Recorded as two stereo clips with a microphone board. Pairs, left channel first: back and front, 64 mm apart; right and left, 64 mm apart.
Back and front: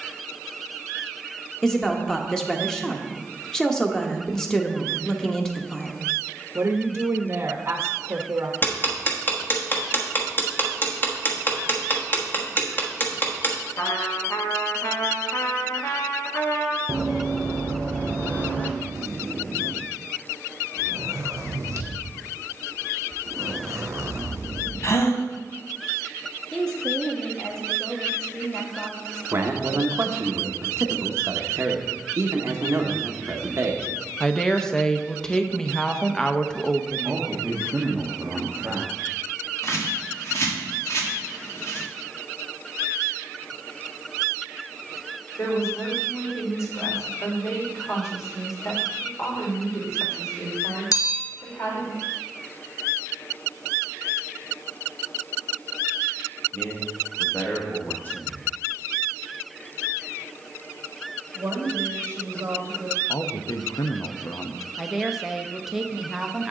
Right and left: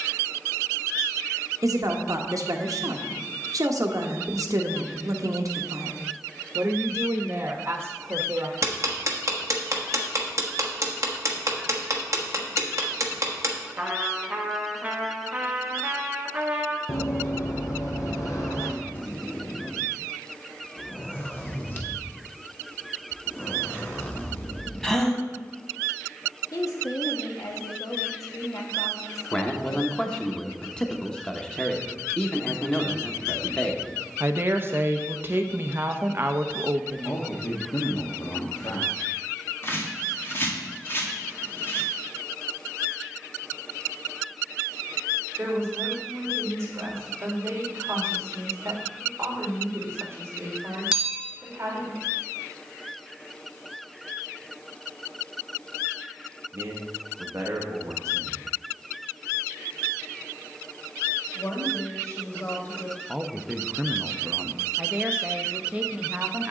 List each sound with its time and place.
1.6 s a woman speaking: 100° left, 1.0 m
6.5 s a woman speaking: 50° left, 0.7 m
8.6 s ticking: 125° left, 1.2 m
13.8 s a trumpet: 155° left, 1.1 m
16.9 s running footsteps: 85° right, 1.4 m; by 18.7 s 120° right, 2.5 m
18.8 s a zipper: 35° right, 1.1 m
24.8 s a gasp: 170° right, 1.0 m
26.5 s a woman speaking: 105° right, 1.4 m
29.3 s a man speaking: 15° right, 1.1 m
34.2 s a woman speaking: 105° left, 0.6 m
37.0 s a man speaking: 70° right, 1.1 m
39.6 s a bird: 140° right, 1.4 m
45.4 s a woman speaking: 140° left, 2.5 m
50.9 s a bell: 165° left, 1.3 m
56.5 s a man speaking: 120° left, 1.0 m
61.3 s a woman speaking: 45° right, 3 m
63.1 s a man speaking: 170° left, 0.6 m
64.8 s a woman speaking: 75° left, 0.7 m